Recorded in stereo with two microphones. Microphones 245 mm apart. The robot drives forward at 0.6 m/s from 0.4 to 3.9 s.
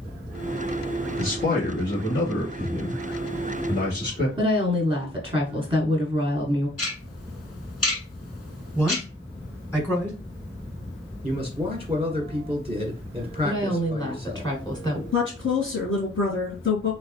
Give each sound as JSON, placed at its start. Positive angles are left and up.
{"t": 1.2, "sound": "a man speaking", "side_deg": 40, "distance_m": 1.9}
{"t": 4.4, "sound": "a woman speaking", "side_deg": -20, "distance_m": 1.3}
{"t": 6.8, "sound": "ticking", "side_deg": 70, "distance_m": 2.0}
{"t": 8.8, "sound": "a man speaking", "side_deg": 10, "distance_m": 1.3}
{"t": 11.2, "sound": "a man speaking", "side_deg": -25, "distance_m": 1.3}
{"t": 13.4, "sound": "a woman speaking", "side_deg": 15, "distance_m": 1.1}
{"t": 15.1, "sound": "a woman speaking", "side_deg": 55, "distance_m": 2.0}